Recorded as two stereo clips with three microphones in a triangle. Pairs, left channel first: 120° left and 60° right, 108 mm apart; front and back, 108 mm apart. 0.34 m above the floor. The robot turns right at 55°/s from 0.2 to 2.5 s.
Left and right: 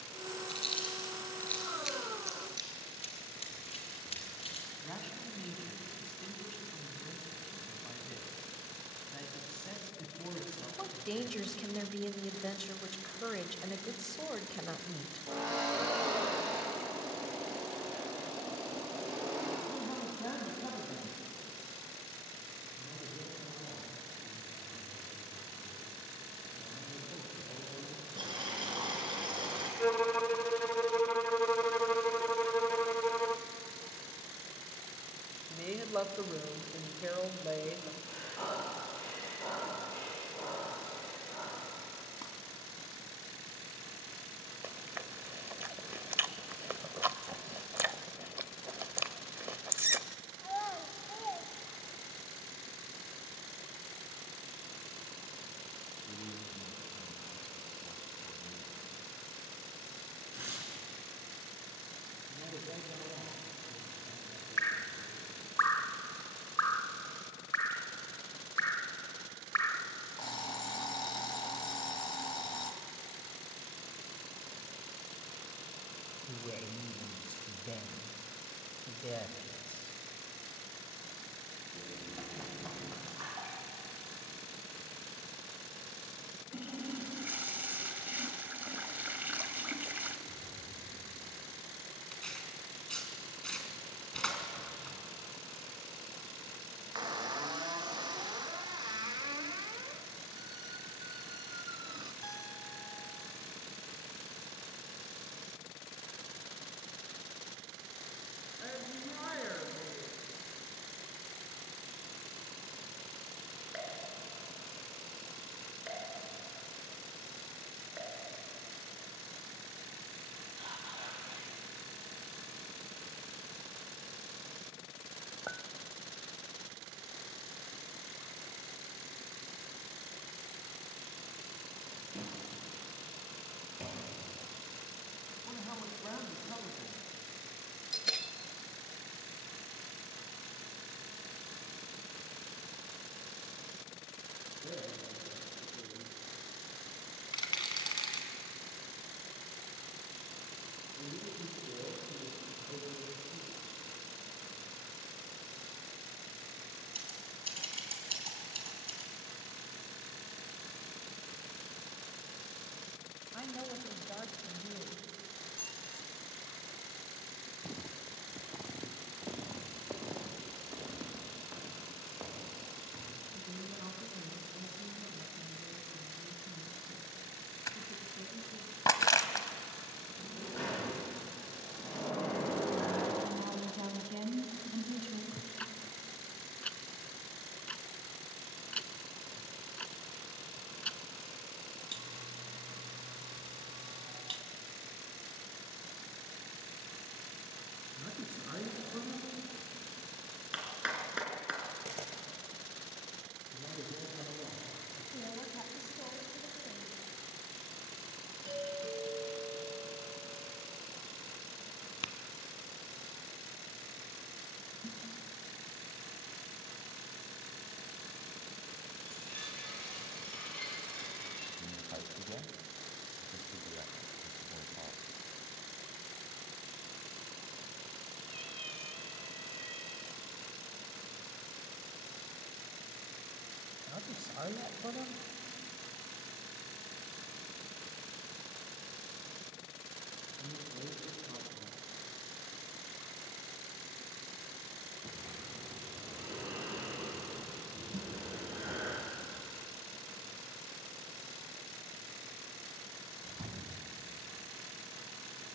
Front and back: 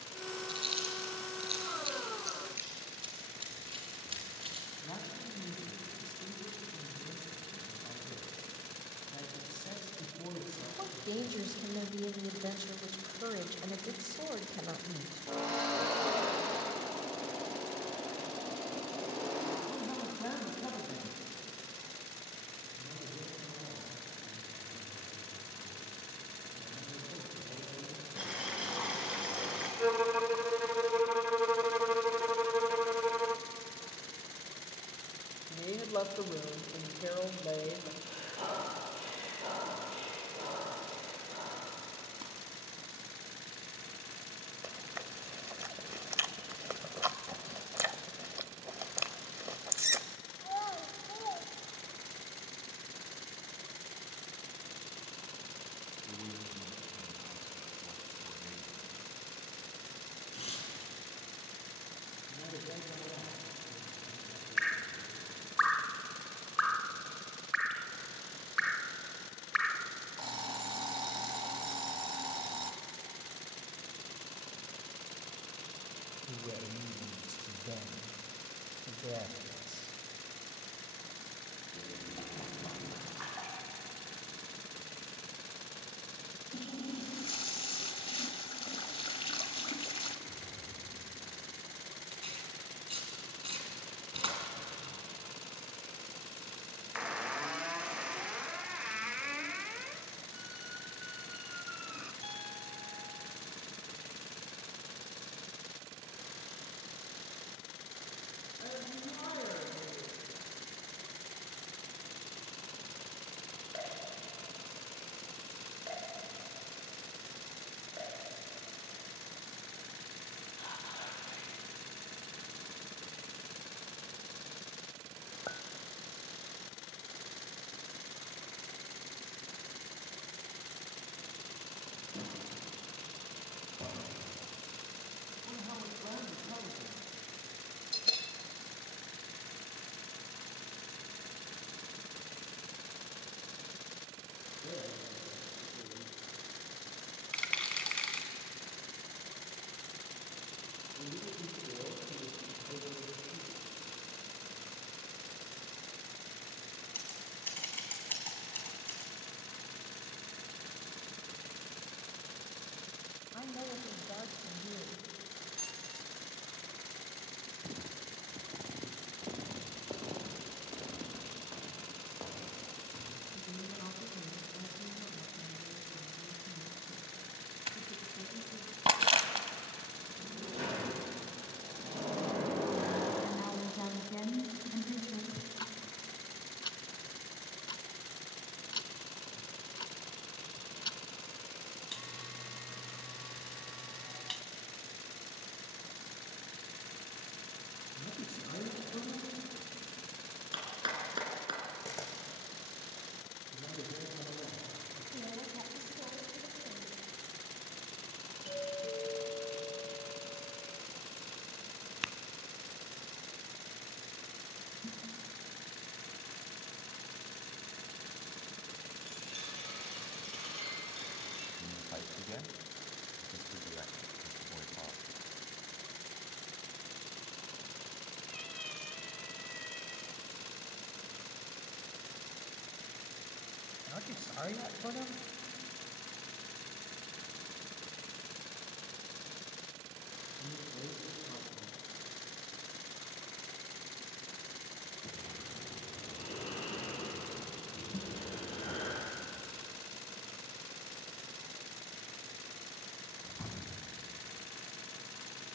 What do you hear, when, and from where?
0.5 s chewing: 140° left, 3 m; by 2.9 s 110° right, 3 m
3.0 s running footsteps: 140° left, 4.5 m; by 4.7 s 150° left, 5.5 m
4.8 s a man speaking: 40° left, 3 m
10.6 s a woman speaking: 155° right, 1.2 m
15.3 s a drill: 115° right, 10 m
19.7 s a man speaking: 65° left, 3 m
22.8 s a man speaking: 165° left, 6 m
28.2 s boiling: 100° right, 4.5 m
29.8 s a violin: 150° left, 1.0 m
35.5 s a woman speaking: 10° left, 1.1 m
38.0 s breathing: 175° right, 8.5 m
42.2 s crumpling: 175° left, 1.9 m
44.6 s chewing: 125° right, 0.5 m
50.4 s a child speaking: 45° left, 1.0 m
56.0 s a man speaking: 105° left, 2.5 m
60.3 s tearing paper: 5° left, 5 m
62.3 s a man speaking: 20° right, 8 m
64.6 s dripping: 90° left, 1.4 m
70.2 s an alarm clock: 155° left, 1.4 m
76.3 s a man speaking: 170° right, 1.3 m
81.8 s typing on a keyboard: 35° left, 5.5 m
83.1 s a splash: 115° right, 6 m
86.5 s a running tap: 10° left, 1.0 m
90.3 s an explosion: 110° left, 8.5 m
92.1 s tearing paper: 155° right, 3 m
97.0 s a squeak: 100° right, 0.6 m
102.2 s a piano: 175° left, 1.4 m
108.6 s a woman speaking: 30° left, 3.5 m
113.7 s a pop: 140° right, 4.5 m
120.6 s whispering: 35° right, 2 m
125.5 s a clink: 40° left, 0.8 m
132.1 s a door slam: 135° right, 5.5 m
135.4 s a man speaking: 170° right, 2.5 m
137.9 s a bell: 145° right, 0.8 m
144.6 s a man speaking: 5° right, 4 m
147.3 s a rattle: 80° left, 2.5 m
151.0 s a man speaking: 100° right, 5 m
156.9 s scissors: 70° right, 3 m
163.3 s a woman speaking: 40° left, 1.6 m
165.6 s a squeak: 75° left, 0.7 m
167.7 s footsteps: 165° right, 0.8 m; by 173.2 s 125° right, 7.5 m
173.3 s a woman speaking: 30° right, 3 m
177.7 s crushing: 175° left, 1.1 m
180.1 s a sliding door: 175° right, 9 m
183.2 s a woman speaking: 60° right, 2.5 m
185.3 s ticking: 45° left, 0.6 m
191.9 s a buzzer: 85° right, 1.1 m
198.0 s a man speaking: 10° left, 4 m
200.5 s a clap: 140° right, 3.5 m
201.8 s a camera shutter: 60° right, 4 m
203.5 s a man speaking: 5° left, 7 m
205.1 s a woman speaking: 170° left, 2.5 m
208.4 s a doorbell: 10° right, 4 m
212.0 s tapping: 90° left, 0.6 m
214.8 s a snare drum: 50° left, 1.6 m
219.1 s a chime: 165° right, 7 m
221.6 s a man speaking: 55° right, 1.5 m
228.3 s a cat meowing: 80° right, 1.1 m
233.9 s a man speaking: 75° right, 1.6 m
240.4 s a man speaking: 40° right, 4 m
245.0 s breathing: straight ahead, 6.5 m
247.9 s a snare drum: 60° right, 1.2 m
253.2 s a whoosh: 65° right, 1.2 m